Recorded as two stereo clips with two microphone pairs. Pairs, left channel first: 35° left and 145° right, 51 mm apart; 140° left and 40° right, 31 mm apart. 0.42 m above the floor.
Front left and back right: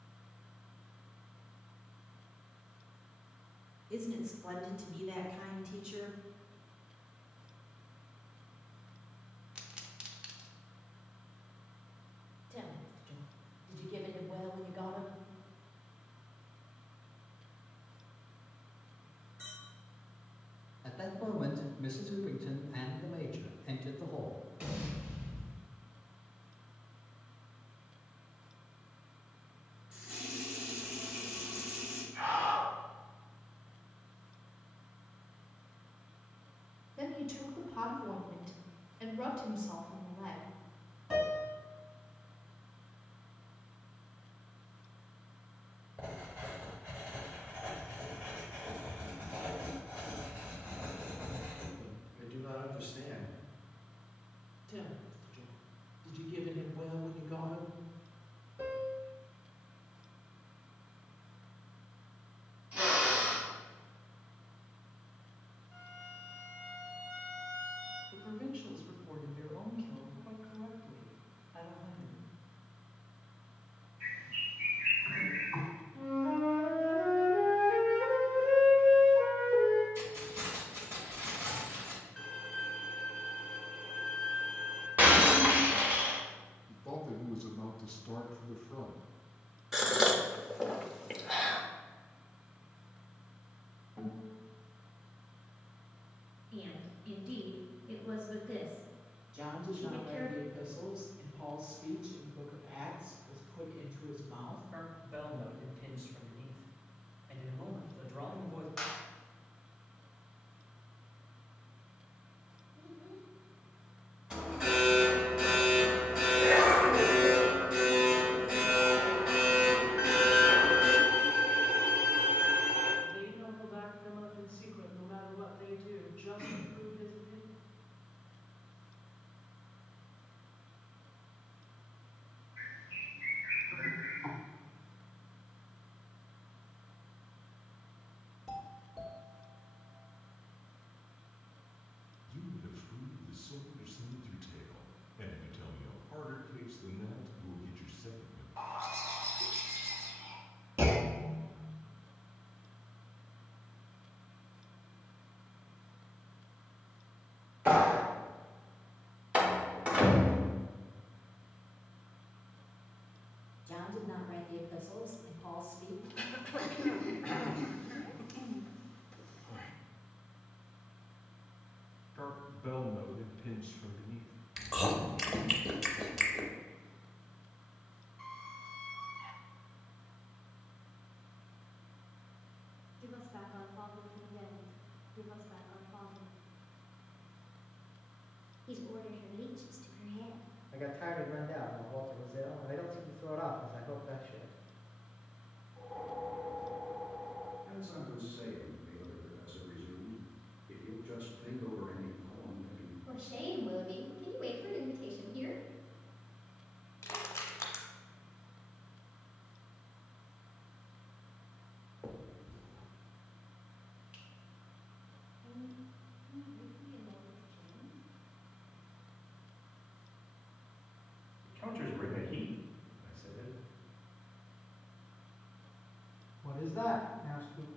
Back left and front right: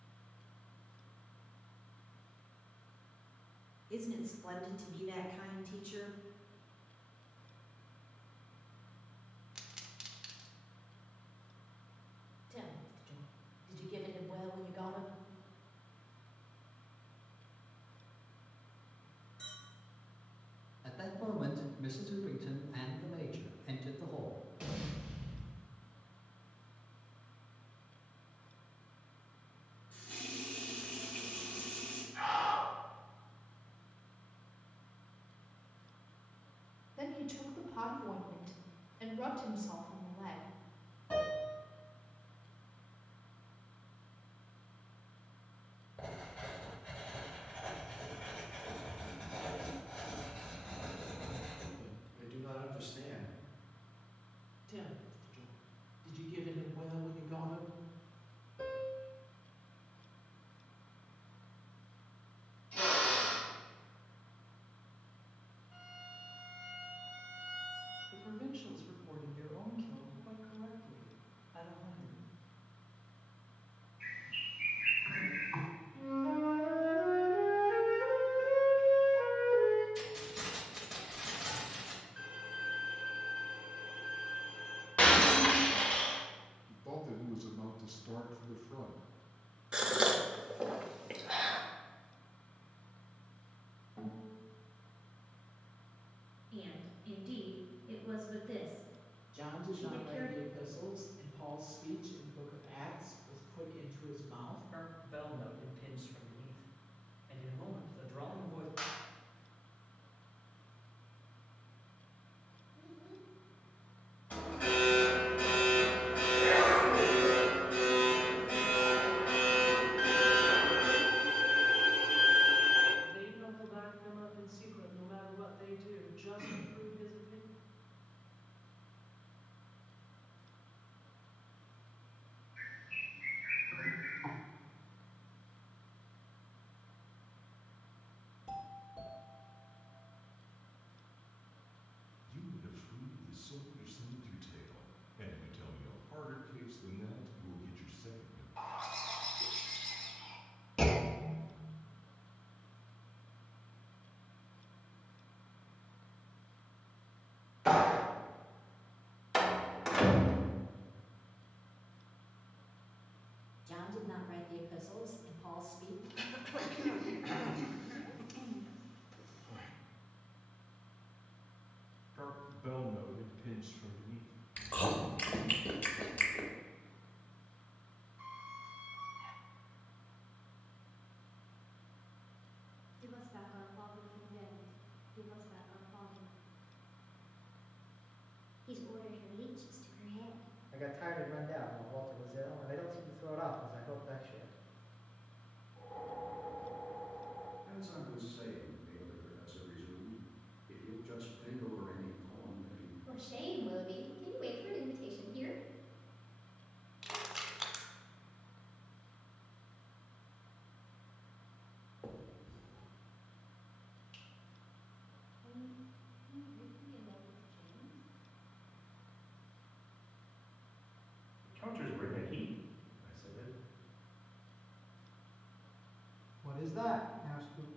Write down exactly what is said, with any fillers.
Isn't it splendid to be that kind teacher? Tell me, Mister Joel, did you give in to well when you got him? At that moment, Missus Hoopington and the Major entered the hall. Then he took the pot of ointment and rubbed himself on the leg. I do not understand. Tell me, Mister Joel, did you give in to well when you got him? The provincials reported their own kill quite correctly, at a hundred. He thought that he was about to start from the front. And, indeed, it was with this. John did not write the epistles, and Paul's speech in the book of Acts was put into his mouth. Sharp bell note impinged from beneath, and in a moment the drawling voice... They'd not go back from up in secret, no matter what they do, just to prove his opinion. You have heard the Soldier Senator tale, and if you tell me a harder case than that, you will get your second minute. John did not write the epistles, and Paul's speech... Sharp bell note impinged from beneath. Give us back our father from dead. Give us back our father. He's ordered her leeches to her head. I got tired and run down while Walter was ill, and I don't seem to throw it off as I hoped I should. That's a good saying, failure has a reason. If you'll just think over any poem that you... For shame, Willoughby. Can you wait for an invitation here? Can, can you really be in love with James? The Counters were in a heap, I assented. What is that? Asked Hoop.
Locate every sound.
3.9 s a woman speaking: 155° left, 0.9 m; by 6.2 s 150° left, 1.7 m
9.6 s a pop: 90° right, 0.5 m
12.5 s a woman speaking: 110° right, 1.6 m
19.4 s a clink: 160° right, 1.9 m
20.8 s a man speaking: 100° left, 0.8 m
24.6 s an explosion: 90° right, 1.6 m
29.9 s a running tap: 150° left, 0.9 m
32.1 s a scream: 115° right, 1.7 m
37.0 s a woman speaking: 140° left, 0.8 m
41.1 s a piano: 155° left, 1.5 m
46.0 s writing: 170° left, 1.3 m
51.8 s a man speaking: 110° right, 1.5 m
54.7 s a woman speaking: 70° right, 1.5 m
58.6 s a piano: 170° left, 0.9 m
62.7 s a drill: 160° left, 1.4 m
65.7 s a violin: 145° right, 1.5 m
68.1 s a woman speaking: 90° right, 1.1 m
74.0 s a bird: 110° right, 1.9 m
76.0 s a flute: 165° right, 1.3 m
80.0 s keys jangling: 130° right, 1.1 m
82.2 s a violin: 65° right, 1.3 m
85.0 s breaking glass: 170° left, 0.6 m
86.7 s a man speaking: 25° right, 0.8 m
89.7 s a gasp: 70° right, 0.5 m
94.0 s a guitar: 125° right, 1.5 m
96.5 s a woman speaking: 85° right, 1.5 m
99.3 s a woman speaking: 75° right, 1.0 m
104.7 s a man speaking: straight behind, 1.9 m
108.8 s a clap: 110° left, 0.8 m
112.8 s a child speaking: 140° right, 1.6 m
114.3 s an alarm: 145° left, 1.1 m
120.0 s a violin: 170° left, 0.7 m
123.0 s a woman speaking: 50° left, 1.0 m
126.4 s throat clearing: 60° right, 0.9 m
132.6 s a bird: 145° right, 0.8 m
138.5 s a doorbell: 65° right, 1.7 m
142.3 s a man speaking: 105° left, 0.9 m
148.6 s a bird: 165° right, 0.9 m
150.8 s a clunk: 155° right, 0.7 m
157.7 s a clap: 115° right, 1.0 m
159.3 s a door slam: 125° right, 0.8 m
163.7 s a woman speaking: 70° left, 0.8 m
166.0 s throat clearing: 60° left, 0.5 m
172.2 s a man speaking: 10° right, 0.8 m
174.6 s chewing: 130° left, 0.5 m
178.2 s a squeak: 45° right, 0.7 m
183.0 s a woman speaking: 115° right, 1.2 m
188.7 s a woman speaking: 125° left, 0.7 m
190.7 s a man speaking: 30° left, 0.8 m
195.8 s a whoosh: 130° left, 0.6 m
197.7 s a man speaking: 130° right, 1.1 m
203.1 s a woman speaking: 90° right, 1.4 m
207.0 s crushing: 40° left, 0.6 m
212.0 s a finger snap: 165° left, 0.9 m
215.4 s a woman speaking: 155° right, 1.8 m
221.4 s a man speaking: 150° right, 1.8 m
226.4 s a man speaking: 30° left, 0.9 m